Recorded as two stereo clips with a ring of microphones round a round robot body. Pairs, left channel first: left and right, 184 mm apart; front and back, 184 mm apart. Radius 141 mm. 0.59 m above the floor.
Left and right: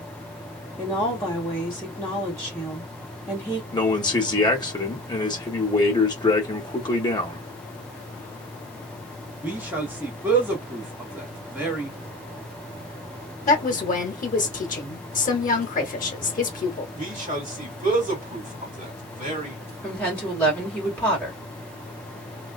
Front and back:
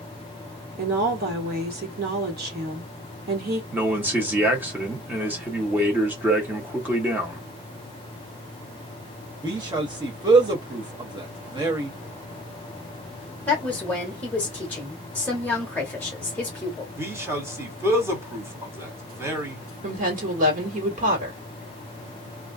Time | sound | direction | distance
0.8 | a woman speaking | 165° left | 1.4 m
3.7 | a man speaking | 115° left | 0.9 m
9.4 | a man speaking | 155° right | 1.0 m
13.5 | a woman speaking | 80° left | 0.9 m
17.0 | a man speaking | 110° right | 1.6 m
19.8 | a woman speaking | 170° left | 1.6 m